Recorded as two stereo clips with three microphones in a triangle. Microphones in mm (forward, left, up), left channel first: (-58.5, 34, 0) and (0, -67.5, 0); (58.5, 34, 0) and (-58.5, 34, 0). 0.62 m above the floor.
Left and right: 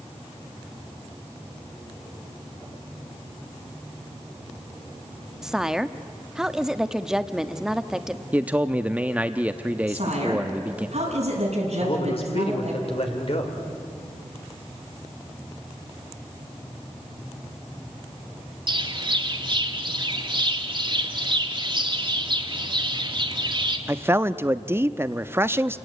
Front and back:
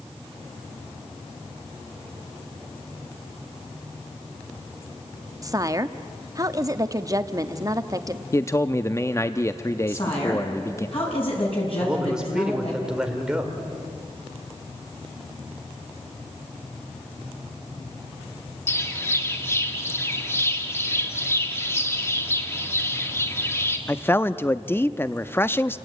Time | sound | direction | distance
5.4 | a woman speaking | 145° right | 0.8 m
8.3 | a man speaking | straight ahead | 0.7 m
9.9 | a woman speaking | 35° right | 6 m
11.8 | a man speaking | 95° left | 2.5 m
18.7 | a bird | 55° right | 1.5 m
23.9 | a man speaking | 30° right | 0.5 m